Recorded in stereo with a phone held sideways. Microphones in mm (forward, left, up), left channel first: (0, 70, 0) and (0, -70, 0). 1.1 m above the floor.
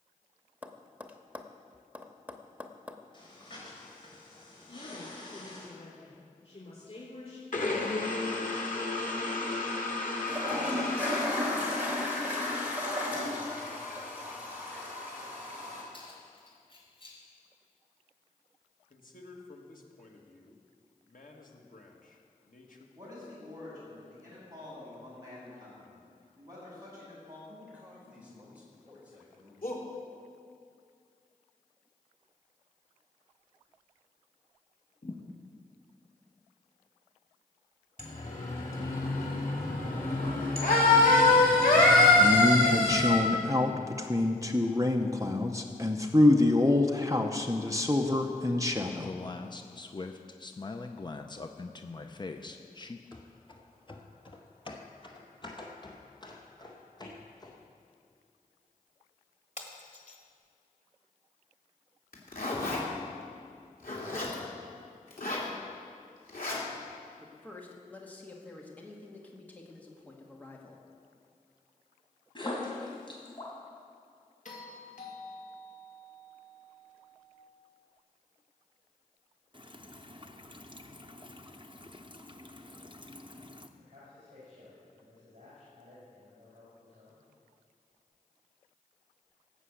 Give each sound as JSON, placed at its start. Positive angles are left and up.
{"t": 0.6, "sound": "tapping", "side_deg": -10, "distance_m": 0.8}
{"t": 3.1, "sound": "breathing", "side_deg": 35, "distance_m": 4.5}
{"t": 4.7, "sound": "a woman speaking", "side_deg": 50, "distance_m": 3.0}
{"t": 7.5, "sound": "a blender", "side_deg": 65, "distance_m": 1.7}
{"t": 10.2, "sound": "a toilet flushing", "side_deg": -10, "distance_m": 3.5}
{"t": 15.9, "sound": "keys jangling", "side_deg": 35, "distance_m": 4.5}
{"t": 18.9, "sound": "a man speaking", "side_deg": 70, "distance_m": 1.7}
{"t": 22.9, "sound": "a man speaking", "side_deg": -25, "distance_m": 6.5}
{"t": 27.5, "sound": "a man speaking", "side_deg": -10, "distance_m": 4.5}
{"t": 29.6, "sound": "a shout", "side_deg": 75, "distance_m": 3.0}
{"t": 35.0, "sound": "a thud", "side_deg": 55, "distance_m": 2.5}
{"t": 38.0, "sound": "a siren", "side_deg": 60, "distance_m": 2.5}
{"t": 42.2, "sound": "a man speaking", "side_deg": -20, "distance_m": 0.7}
{"t": 48.9, "sound": "a man speaking", "side_deg": 30, "distance_m": 0.5}
{"t": 53.1, "sound": "running footsteps", "side_deg": 30, "distance_m": 1.2}
{"t": 59.6, "sound": "breaking glass", "side_deg": 55, "distance_m": 1.6}
{"t": 62.1, "sound": "a zipper", "side_deg": 75, "distance_m": 2.5}
{"t": 67.2, "sound": "a man speaking", "side_deg": 10, "distance_m": 1.7}
{"t": 72.3, "sound": "a splash", "side_deg": 35, "distance_m": 3.0}
{"t": 74.5, "sound": "a doorbell", "side_deg": 60, "distance_m": 2.5}
{"t": 79.5, "sound": "dripping", "side_deg": -35, "distance_m": 0.7}
{"t": 83.8, "sound": "a man speaking", "side_deg": -50, "distance_m": 5.0}